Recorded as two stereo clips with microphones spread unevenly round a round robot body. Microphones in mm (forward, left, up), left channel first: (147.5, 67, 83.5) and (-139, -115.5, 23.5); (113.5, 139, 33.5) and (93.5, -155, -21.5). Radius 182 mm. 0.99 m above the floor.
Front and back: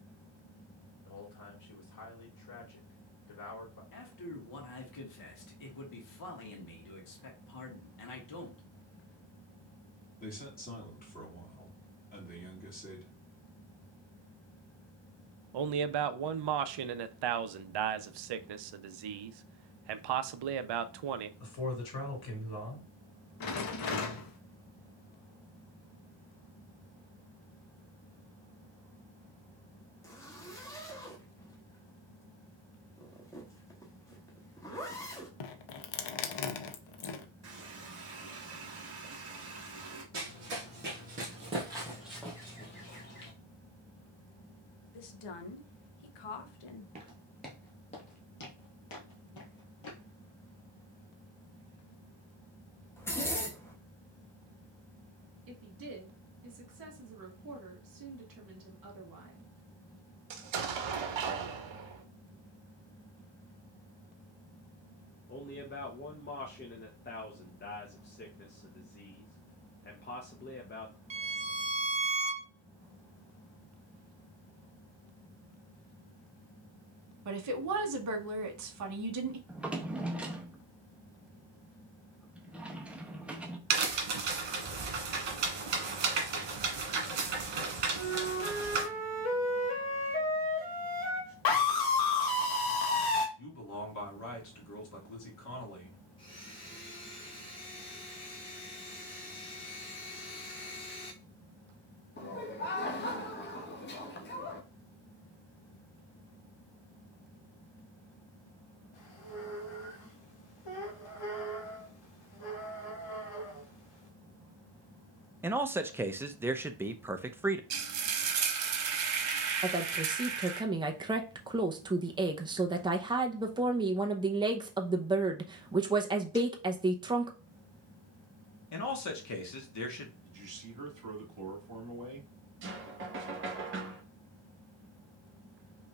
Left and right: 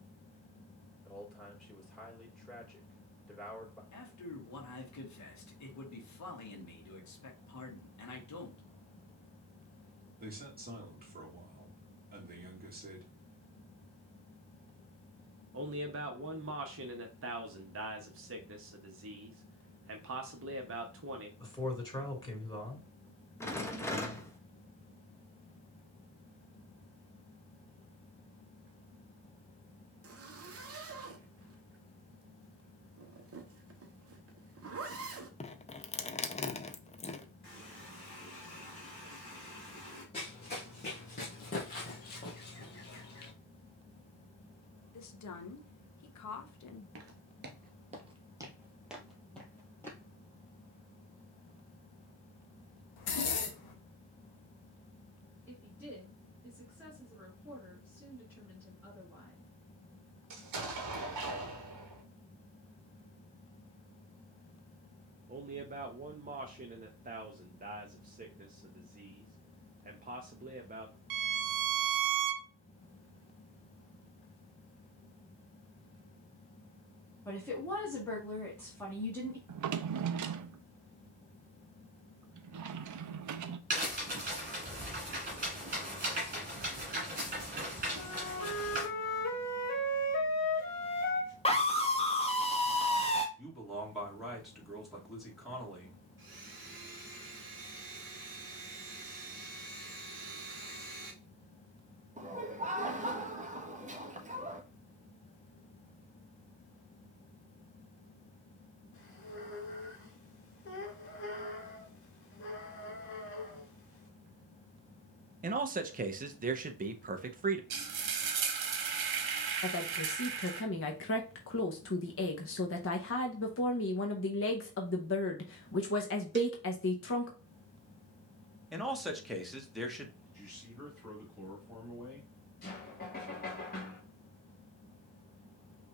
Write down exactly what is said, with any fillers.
The whole time she was highly tragic, devoured by... After what I've confessed, it would be folly in me to expect pardon, and I don't. They sat silent for a while, and the younger said, Only about one Martian in a thousand dies of sickness or disease, and possibly about twenty. Before the trial, Kim Zon. Done, he coughed and if he did, his success as a reporter soon determined him otherwise. Only about one Martian in a thousand dies of sickness or disease, and possibly about But if it was a burglar, it's funny you didn't... You belong by rights to girls like Lizzie Connolly. In all such cases, there should be perfect freedom. As I perceived her coming, I crept close to the egg, so that I had before me one of the legs of the bird, which was as big as the trunk. In all such cases, there should... Did you see her throw the chloroform away?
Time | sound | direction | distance
1.1 | a man speaking | 5° right | 3 m
3.9 | a man speaking | 60° left | 1.3 m
10.2 | a man speaking | 35° right | 1.9 m
15.5 | a man speaking | 145° right | 0.7 m
21.4 | a man speaking | 5° left | 3 m
23.4 | a rattle | straight ahead | 1.1 m
30.0 | a zipper | 45° right | 1.0 m
35.4 | dripping | 15° left | 0.7 m
37.4 | a running tap | 165° left | 2 m
40.1 | running footsteps | 155° left | 2 m
44.9 | a woman speaking | 50° left | 1.0 m
47.0 | footsteps | 75° right | 1.1 m
53.0 | a zipper | 115° left | 0.8 m
55.5 | a woman speaking | straight behind | 1.9 m
60.3 | an explosion | 140° right | 0.9 m
65.3 | a man speaking | 30° right | 0.9 m
71.1 | a violin | 75° right | 0.6 m
77.2 | a woman speaking | 170° left | 1.1 m
79.5 | a drawer | 60° right | 0.6 m
83.7 | a crack | 165° right | 1.7 m
88.0 | a flute | 90° left | 1.2 m
91.5 | a scream | 10° left | 1.6 m
93.4 | a man speaking | 5° right | 2 m
96.2 | a blender | 45° right | 1.7 m
102.2 | laughter | 30° right | 1.3 m
108.9 | a squeak | 45° left | 1.6 m
115.4 | a man speaking | 80° right | 0.6 m
117.7 | frying | 100° right | 1.1 m
119.6 | a woman speaking | 145° left | 0.7 m
126.3 | a cowbell | 40° right | 0.9 m
128.7 | a man speaking | 10° right | 1.3 m
130.2 | a man speaking | straight behind | 2.0 m
132.6 | knocking | 155° left | 1.0 m